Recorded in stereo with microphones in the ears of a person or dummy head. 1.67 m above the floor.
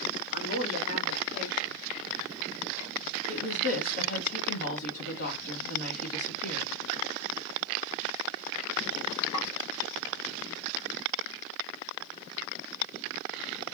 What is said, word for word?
I'm going to have this patient. It was this that had taken Halsey to the doctor the night he disappeared.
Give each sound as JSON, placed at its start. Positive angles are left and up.
{"t": 0.3, "sound": "a woman speaking", "side_deg": 60, "distance_m": 1.3}
{"t": 3.3, "sound": "a woman speaking", "side_deg": 65, "distance_m": 1.4}
{"t": 9.3, "sound": "a snare drum", "side_deg": 40, "distance_m": 1.7}